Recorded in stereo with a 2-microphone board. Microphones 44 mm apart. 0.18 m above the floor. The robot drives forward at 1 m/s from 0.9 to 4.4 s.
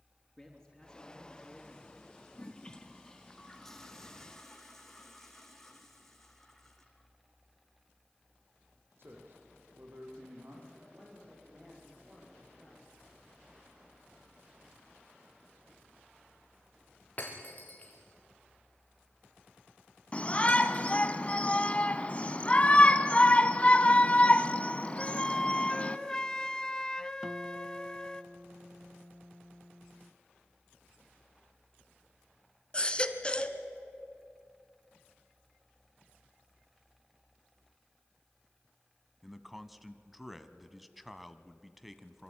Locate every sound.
0.4 s a man speaking: 5° right (ahead or behind), 3 m
2.3 s a toilet flushing: 20° left (ahead or behind), 0.6 m; by 7.1 s 5° left (ahead or behind), 2.5 m
9.0 s a man speaking: 60° right (ahead or behind), 7 m
10.8 s a man speaking: 25° right (ahead or behind), 9.5 m
17.2 s breaking glass: 40° left (ahead or behind), 4.5 m
20.1 s a shout: 30° left (ahead or behind), 1.2 m
25.0 s a flute: 15° left (ahead or behind), 0.7 m
27.2 s a guitar: 15° right (ahead or behind), 0.5 m
32.7 s a baby crying: 25° left (ahead or behind), 1.2 m
39.2 s a man speaking: centre (ahead or behind), 1.1 m